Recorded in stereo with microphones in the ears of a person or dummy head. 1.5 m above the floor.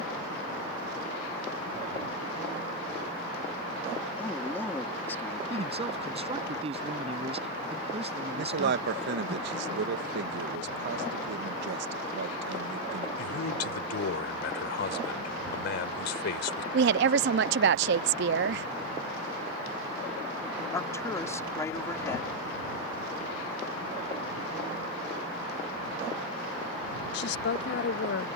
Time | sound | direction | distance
4.2 | a man speaking | 10° left (ahead or behind) | ?
5.5 | a man speaking | 35° right (ahead or behind) | ?
8.4 | a man speaking | 65° right (ahead or behind) | ?
13.2 | a man speaking | 65° left (ahead or behind) | ?
16.7 | a woman speaking | 60° right (ahead or behind) | ?
20.7 | a woman speaking | 15° left (ahead or behind) | ?
27.1 | a woman speaking | 70° left (ahead or behind) | ?